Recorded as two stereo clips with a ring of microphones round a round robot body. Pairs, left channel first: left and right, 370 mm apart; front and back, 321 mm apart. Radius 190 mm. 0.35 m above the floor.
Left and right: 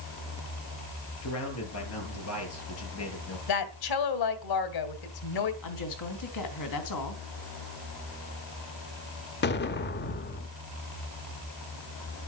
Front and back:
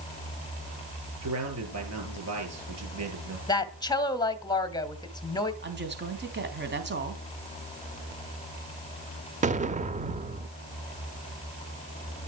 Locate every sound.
1.2 s a man speaking: 140° left, 7.5 m
3.5 s a woman speaking: 75° left, 2.5 m
5.6 s a woman speaking: 125° left, 3.5 m
9.4 s an explosion: 130° left, 1.0 m